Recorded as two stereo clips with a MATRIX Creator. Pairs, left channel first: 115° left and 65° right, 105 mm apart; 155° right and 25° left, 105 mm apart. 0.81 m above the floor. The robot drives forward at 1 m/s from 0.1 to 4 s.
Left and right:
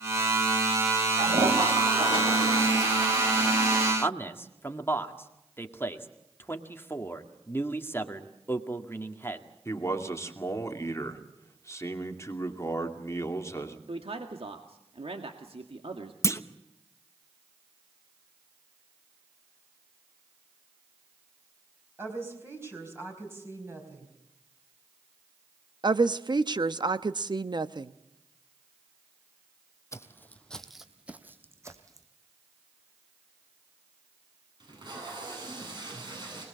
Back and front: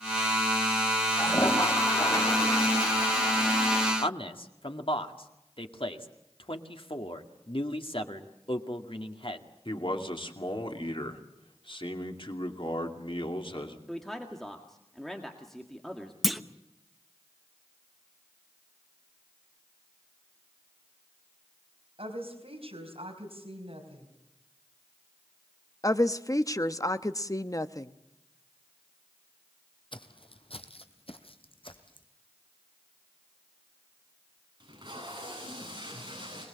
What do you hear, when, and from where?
1.2 s a toilet flushing: 90° right, 5 m; by 3.9 s 120° right, 5.5 m
4.0 s a man speaking: straight behind, 2.0 m
9.7 s a man speaking: 170° left, 2.5 m
13.9 s a man speaking: 70° right, 1.9 m
16.2 s a clunk: 115° left, 1.0 m
22.0 s a woman speaking: straight ahead, 4.5 m
25.8 s a woman speaking: 105° right, 0.9 m
29.9 s footsteps: 170° left, 1.8 m; by 32.1 s 120° right, 2.5 m
34.6 s tape being pulled: 25° right, 9 m